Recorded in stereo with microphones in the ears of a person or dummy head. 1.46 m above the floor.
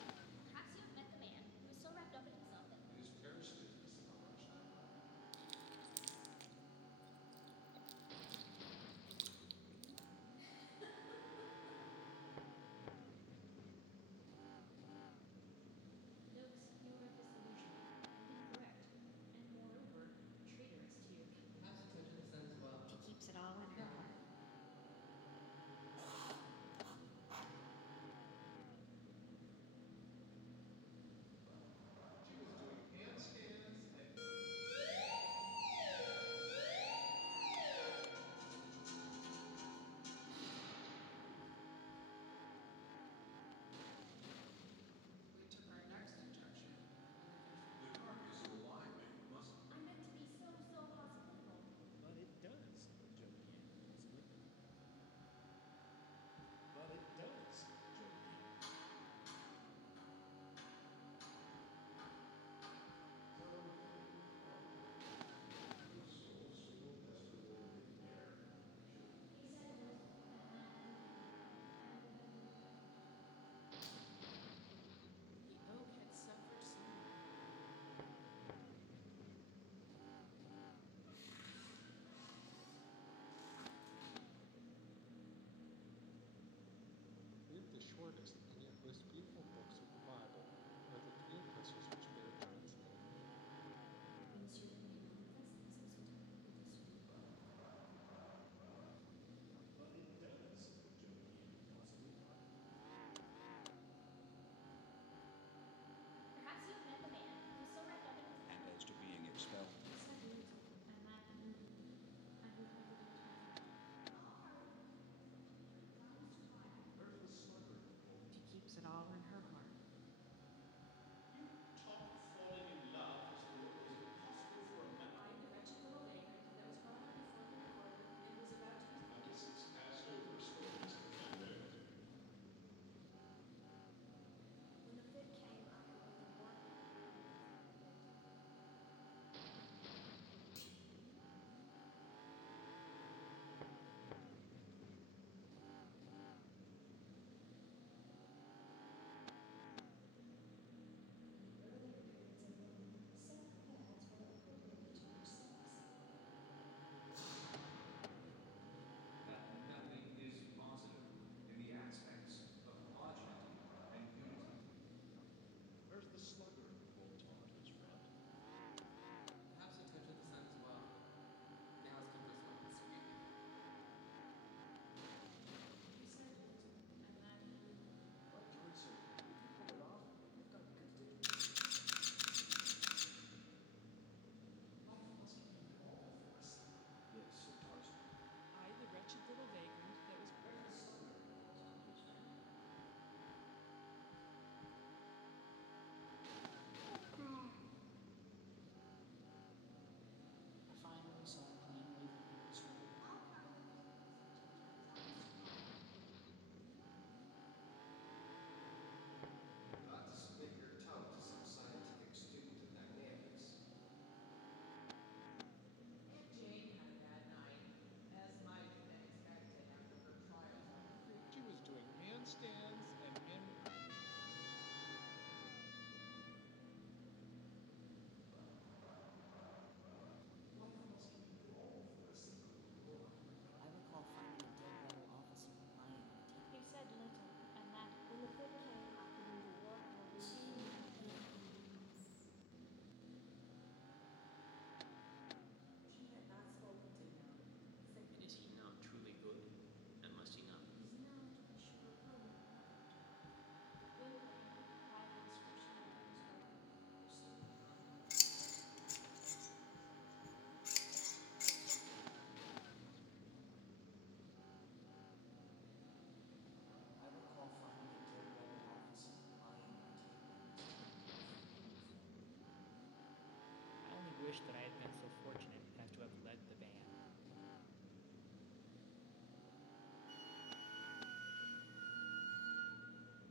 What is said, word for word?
Perhaps you have met the man who is so wrapped up in himself that he is perished. Keeps it all in her heart. She was doing hand scans and we took our next injection. The dark is so alive, it must. I meant to be so, so hospitable. But it does. But it does, Jody. The oak had suffered some. The shortest and yet most beautiful books of the Bible are the three epistles which bear John's name. But it does, Jody and Constantine. Perhaps you have met the man who is so wrapped up in his and as to being expelled. Keeps it all in her heart. You talk of falling in love as though it was impossible for a man. I am the wretched little vagrant that was brought up before the recorder and was about to. I guess it's Passover stories to find out. When the fit came, I could only work. Aspects of progeny and unity. Where's the sluggard who will talk to his friend? Perhaps you touch the sun as well. Now let's keep this one screaming. He said it, and then. What Johnson? If you pull it off, you've got to continue. How must be all for us? Yes, Sir Tarzan. I, the wretched little vagrant that was born. I finally saw a clean leaving this room. You ought to submit your tongue to some scientific student of dynamics. Aunt Jane had a bad night, as might have been expected after her trials on the creek. She was doing handstands and hand. He said little, and that when the fit came, I could neither walk nor receive. He had not spoken to him. And is he not truly good? And must he not? He's not a sure problem. Will I have inscription of his word? I wish that I had been so fortunate as to have led the band.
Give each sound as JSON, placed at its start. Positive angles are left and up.
{"t": 0.4, "sound": "a woman speaking", "side_deg": 75, "distance_m": 2.5}
{"t": 2.9, "sound": "a man speaking", "side_deg": 5, "distance_m": 5.0}
{"t": 5.3, "sound": "crushing", "side_deg": -40, "distance_m": 0.6}
{"t": 10.4, "sound": "a giggle", "side_deg": 25, "distance_m": 4.0}
{"t": 16.3, "sound": "a woman speaking", "side_deg": -50, "distance_m": 1.0}
{"t": 21.5, "sound": "a man speaking", "side_deg": 50, "distance_m": 6.0}
{"t": 22.9, "sound": "a woman speaking", "side_deg": 40, "distance_m": 1.4}
{"t": 26.0, "sound": "writing", "side_deg": -30, "distance_m": 1.1}
{"t": 32.2, "sound": "a woman speaking", "side_deg": -10, "distance_m": 5.0}
{"t": 34.2, "sound": "a siren", "side_deg": 75, "distance_m": 3.0}
{"t": 38.1, "sound": "a guitar", "side_deg": 70, "distance_m": 7.0}
{"t": 40.3, "sound": "a gunshot", "side_deg": -50, "distance_m": 4.0}
{"t": 45.3, "sound": "a woman speaking", "side_deg": -70, "distance_m": 3.5}
{"t": 47.8, "sound": "a man speaking", "side_deg": -40, "distance_m": 3.0}
{"t": 49.7, "sound": "a woman speaking", "side_deg": 35, "distance_m": 5.5}
{"t": 52.0, "sound": "a man speaking", "side_deg": 45, "distance_m": 0.5}
{"t": 56.7, "sound": "a man speaking", "side_deg": 15, "distance_m": 1.8}
{"t": 58.6, "sound": "tapping", "side_deg": 75, "distance_m": 5.0}
{"t": 63.3, "sound": "a man speaking", "side_deg": -5, "distance_m": 7.0}
{"t": 69.3, "sound": "a woman speaking", "side_deg": -5, "distance_m": 8.0}
{"t": 73.8, "sound": "breaking glass", "side_deg": 20, "distance_m": 2.0}
{"t": 75.5, "sound": "a woman speaking", "side_deg": 70, "distance_m": 1.6}
{"t": 81.1, "sound": "a cupboard door", "side_deg": 15, "distance_m": 1.4}
{"t": 87.5, "sound": "a man speaking", "side_deg": -25, "distance_m": 0.9}
{"t": 94.3, "sound": "a woman speaking", "side_deg": 80, "distance_m": 4.5}
{"t": 99.8, "sound": "a man speaking", "side_deg": -50, "distance_m": 2.5}
{"t": 106.3, "sound": "a woman speaking", "side_deg": -10, "distance_m": 3.5}
{"t": 108.5, "sound": "a man speaking", "side_deg": 40, "distance_m": 0.8}
{"t": 109.8, "sound": "a woman speaking", "side_deg": -75, "distance_m": 1.9}
{"t": 114.1, "sound": "a woman speaking", "side_deg": 45, "distance_m": 3.5}
{"t": 117.0, "sound": "a man speaking", "side_deg": 75, "distance_m": 1.6}
{"t": 118.3, "sound": "a woman speaking", "side_deg": -60, "distance_m": 0.6}
{"t": 121.3, "sound": "a man speaking", "side_deg": 90, "distance_m": 6.0}
{"t": 125.2, "sound": "a woman speaking", "side_deg": -15, "distance_m": 3.5}
{"t": 129.1, "sound": "a man speaking", "side_deg": 30, "distance_m": 4.0}
{"t": 134.8, "sound": "a woman speaking", "side_deg": 0, "distance_m": 3.0}
{"t": 140.6, "sound": "a clunk", "side_deg": 20, "distance_m": 1.4}
{"t": 151.3, "sound": "a woman speaking", "side_deg": -20, "distance_m": 7.5}
{"t": 157.1, "sound": "an explosion", "side_deg": 15, "distance_m": 4.0}
{"t": 159.2, "sound": "a man speaking", "side_deg": -70, "distance_m": 2.5}
{"t": 165.9, "sound": "a man speaking", "side_deg": 45, "distance_m": 1.7}
{"t": 169.5, "sound": "a man speaking", "side_deg": 70, "distance_m": 3.0}
{"t": 175.9, "sound": "a woman speaking", "side_deg": 70, "distance_m": 4.5}
{"t": 178.3, "sound": "a man speaking", "side_deg": 20, "distance_m": 2.0}
{"t": 181.2, "sound": "a camera shutter", "side_deg": 75, "distance_m": 0.8}
{"t": 184.8, "sound": "a man speaking", "side_deg": 85, "distance_m": 4.0}
{"t": 187.1, "sound": "a man speaking", "side_deg": -5, "distance_m": 1.5}
{"t": 188.5, "sound": "a woman speaking", "side_deg": -40, "distance_m": 0.7}
{"t": 190.4, "sound": "a man speaking", "side_deg": 40, "distance_m": 3.0}
{"t": 196.8, "sound": "a child speaking", "side_deg": -10, "distance_m": 0.7}
{"t": 200.7, "sound": "a man speaking", "side_deg": -20, "distance_m": 2.5}
{"t": 203.0, "sound": "a woman speaking", "side_deg": -65, "distance_m": 3.5}
{"t": 209.8, "sound": "a man speaking", "side_deg": 40, "distance_m": 4.0}
{"t": 216.1, "sound": "a woman speaking", "side_deg": 80, "distance_m": 1.8}
{"t": 221.3, "sound": "a woman speaking", "side_deg": 35, "distance_m": 0.7}
{"t": 223.6, "sound": "a trumpet", "side_deg": 70, "distance_m": 1.0}
{"t": 230.5, "sound": "a man speaking", "side_deg": 75, "distance_m": 4.5}
{"t": 233.6, "sound": "a man speaking", "side_deg": -30, "distance_m": 0.7}
{"t": 236.5, "sound": "a woman speaking", "side_deg": 10, "distance_m": 1.0}
{"t": 238.1, "sound": "a woman speaking", "side_deg": 15, "distance_m": 0.8}
{"t": 240.2, "sound": "a woman speaking", "side_deg": 45, "distance_m": 7.5}
{"t": 245.9, "sound": "a woman speaking", "side_deg": -15, "distance_m": 3.5}
{"t": 248.1, "sound": "a man speaking", "side_deg": -75, "distance_m": 1.4}
{"t": 250.7, "sound": "a woman speaking", "side_deg": -70, "distance_m": 1.8}
{"t": 253.9, "sound": "a woman speaking", "side_deg": 35, "distance_m": 3.5}
{"t": 257.4, "sound": "scissors", "side_deg": 50, "distance_m": 0.7}
{"t": 267.0, "sound": "a man speaking", "side_deg": 25, "distance_m": 4.5}
{"t": 273.8, "sound": "a man speaking", "side_deg": -40, "distance_m": 0.6}
{"t": 280.1, "sound": "a flute", "side_deg": -45, "distance_m": 0.9}